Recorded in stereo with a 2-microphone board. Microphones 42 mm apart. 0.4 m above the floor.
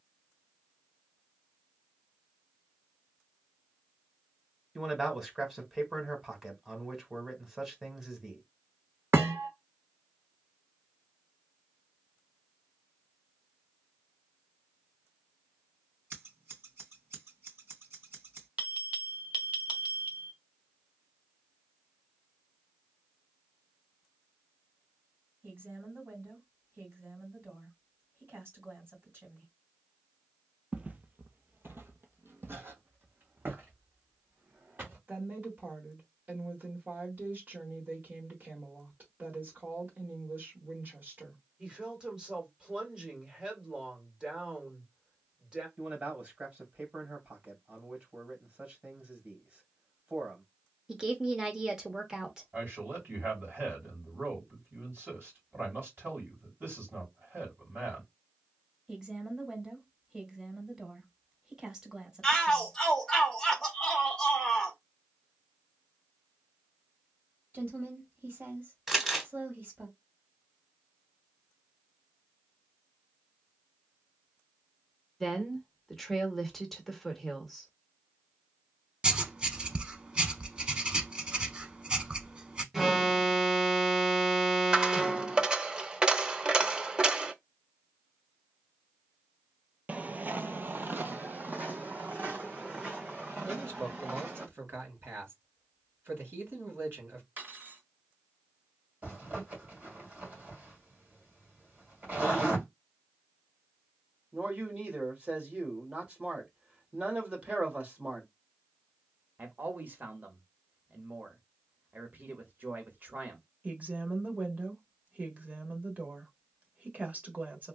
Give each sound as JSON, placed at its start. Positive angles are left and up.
{"t": 4.8, "sound": "a man speaking", "side_deg": -5, "distance_m": 1.4}
{"t": 9.1, "sound": "a thud", "side_deg": -75, "distance_m": 1.2}
{"t": 16.1, "sound": "scissors", "side_deg": -50, "distance_m": 2.5}
{"t": 18.6, "sound": "a bell", "side_deg": -25, "distance_m": 1.1}
{"t": 25.4, "sound": "a woman speaking", "side_deg": -60, "distance_m": 2.5}
{"t": 30.7, "sound": "footsteps", "side_deg": -30, "distance_m": 0.6}
{"t": 35.1, "sound": "a woman speaking", "side_deg": -45, "distance_m": 1.4}
{"t": 41.6, "sound": "a woman speaking", "side_deg": -20, "distance_m": 1.6}
{"t": 45.8, "sound": "a man speaking", "side_deg": -35, "distance_m": 2.0}
{"t": 50.9, "sound": "a woman speaking", "side_deg": -15, "distance_m": 0.7}
{"t": 52.5, "sound": "a man speaking", "side_deg": -55, "distance_m": 3.0}
{"t": 58.9, "sound": "a woman speaking", "side_deg": -20, "distance_m": 1.6}
{"t": 62.2, "sound": "a shout", "side_deg": 10, "distance_m": 1.1}
{"t": 67.5, "sound": "a woman speaking", "side_deg": -50, "distance_m": 2.0}
{"t": 68.9, "sound": "crumpling", "side_deg": -5, "distance_m": 1.4}
{"t": 75.2, "sound": "a woman speaking", "side_deg": 5, "distance_m": 1.1}
{"t": 79.0, "sound": "writing", "side_deg": -20, "distance_m": 0.7}
{"t": 82.7, "sound": "an alarm", "side_deg": -10, "distance_m": 0.5}
{"t": 84.7, "sound": "a dropped coin", "side_deg": -20, "distance_m": 0.5}
{"t": 89.9, "sound": "footsteps", "side_deg": -35, "distance_m": 0.5}
{"t": 93.5, "sound": "a man speaking", "side_deg": -60, "distance_m": 3.0}
{"t": 97.4, "sound": "cutlery clinking", "side_deg": -50, "distance_m": 1.0}
{"t": 99.0, "sound": "a zipper", "side_deg": -40, "distance_m": 2.5}
{"t": 104.3, "sound": "a man speaking", "side_deg": -30, "distance_m": 1.7}
{"t": 109.4, "sound": "a man speaking", "side_deg": -45, "distance_m": 1.1}
{"t": 113.6, "sound": "a woman speaking", "side_deg": -40, "distance_m": 1.1}